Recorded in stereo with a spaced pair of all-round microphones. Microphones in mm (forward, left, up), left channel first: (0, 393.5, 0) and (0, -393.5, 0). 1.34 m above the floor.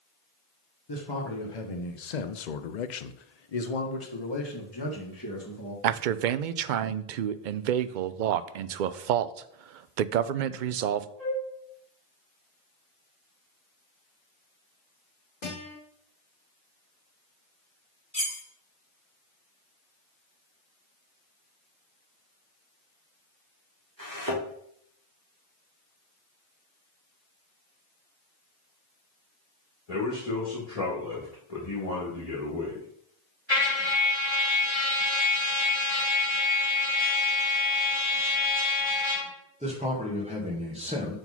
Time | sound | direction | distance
0.9 | a man speaking | 30° left (ahead or behind) | 1.1 m
5.8 | a man speaking | 80° right | 0.6 m
11.2 | a flute | 55° right (ahead or behind) | 3 m
15.4 | a guitar | 65° left (ahead or behind) | 2 m
18.1 | cutlery clinking | 10° left (ahead or behind) | 2.0 m
24.0 | a thud | 25° right (ahead or behind) | 1.8 m
29.9 | a man speaking | 40° left (ahead or behind) | 1.7 m
33.5 | a trumpet | 50° left (ahead or behind) | 1.4 m
39.6 | a man speaking | 10° right (ahead or behind) | 1.6 m